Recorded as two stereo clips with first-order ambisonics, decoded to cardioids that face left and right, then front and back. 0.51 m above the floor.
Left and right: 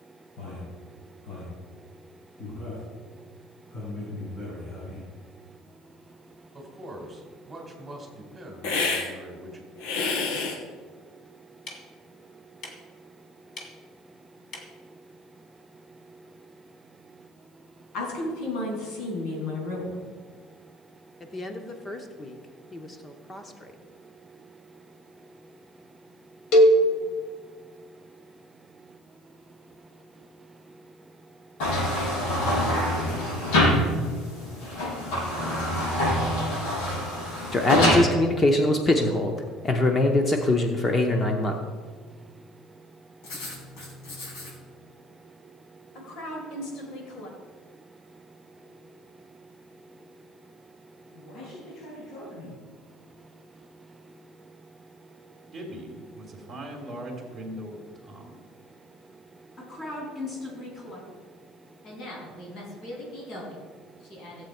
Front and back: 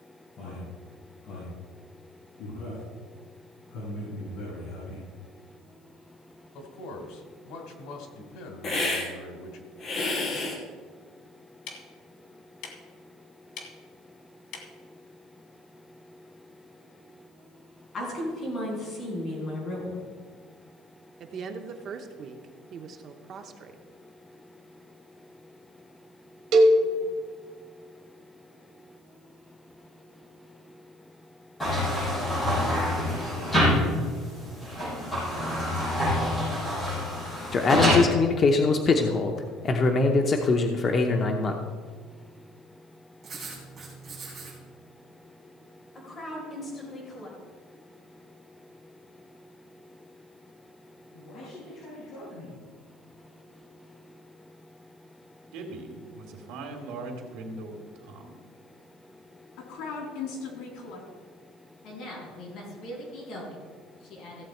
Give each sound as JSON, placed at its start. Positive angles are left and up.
{"t": 0.4, "sound": "a man speaking", "azimuth_deg": 55, "distance_m": 4.0}
{"t": 6.5, "sound": "a man speaking", "azimuth_deg": -10, "distance_m": 2.5}
{"t": 8.6, "sound": "a hiss", "azimuth_deg": 65, "distance_m": 2.0}
{"t": 11.7, "sound": "ticking", "azimuth_deg": 35, "distance_m": 1.7}
{"t": 17.9, "sound": "a woman speaking", "azimuth_deg": 65, "distance_m": 4.0}
{"t": 21.2, "sound": "a woman speaking", "azimuth_deg": 155, "distance_m": 0.9}
{"t": 26.5, "sound": "a cowbell", "azimuth_deg": 135, "distance_m": 1.5}
{"t": 31.6, "sound": "a sliding door", "azimuth_deg": 85, "distance_m": 6.0}
{"t": 37.5, "sound": "a man speaking", "azimuth_deg": 35, "distance_m": 0.7}
{"t": 43.2, "sound": "writing", "azimuth_deg": 110, "distance_m": 3.5}
{"t": 46.0, "sound": "a woman speaking", "azimuth_deg": 70, "distance_m": 3.0}
{"t": 51.1, "sound": "a man speaking", "azimuth_deg": 55, "distance_m": 4.5}
{"t": 55.5, "sound": "a man speaking", "azimuth_deg": -170, "distance_m": 2.5}
{"t": 59.6, "sound": "a woman speaking", "azimuth_deg": 25, "distance_m": 4.0}
{"t": 61.8, "sound": "a woman speaking", "azimuth_deg": 50, "distance_m": 5.0}